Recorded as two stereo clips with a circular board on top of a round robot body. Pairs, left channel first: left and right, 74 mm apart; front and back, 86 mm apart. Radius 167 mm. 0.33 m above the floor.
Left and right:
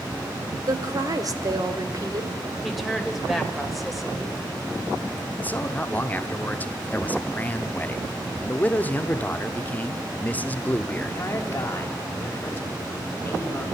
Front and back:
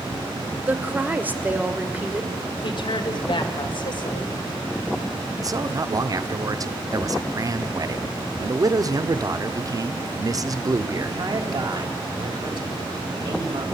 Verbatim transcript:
The Christ, they all repeated. He turned his back on Sicily. So, not long afterwards, there was a grand wedding. The widow's younger daughter became Missus Bluebeard. I died.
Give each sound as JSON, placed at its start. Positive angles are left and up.
{"t": 0.7, "sound": "a woman speaking", "azimuth_deg": -110, "distance_m": 2.0}
{"t": 2.6, "sound": "a woman speaking", "azimuth_deg": 0, "distance_m": 2.5}
{"t": 5.4, "sound": "a man speaking", "azimuth_deg": 150, "distance_m": 1.1}
{"t": 11.1, "sound": "a man speaking", "azimuth_deg": 150, "distance_m": 3.5}